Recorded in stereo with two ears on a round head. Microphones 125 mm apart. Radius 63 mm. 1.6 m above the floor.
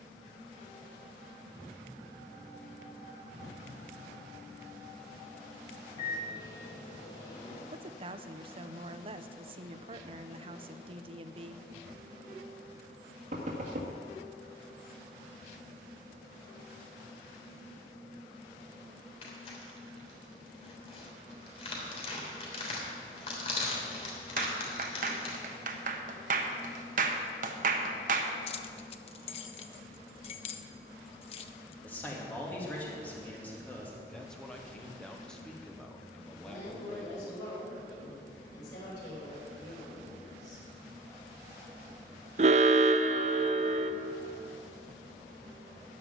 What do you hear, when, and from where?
6.0 s a microwave: 30° left (ahead or behind), 3.5 m
7.7 s a woman speaking: 40° right (ahead or behind), 0.7 m
13.3 s knocking: 60° right (ahead or behind), 1.9 m
19.2 s tearing paper: 45° left (ahead or behind), 3 m
24.4 s a clap: 60° right (ahead or behind), 1.1 m
28.5 s keys jangling: 45° left (ahead or behind), 0.7 m
31.8 s a man speaking: 10° left (ahead or behind), 2.5 m
34.1 s a man speaking: 5° left (ahead or behind), 1.4 m
36.5 s a woman speaking: 85° left, 6 m
42.4 s an alarm: 50° right (ahead or behind), 0.5 m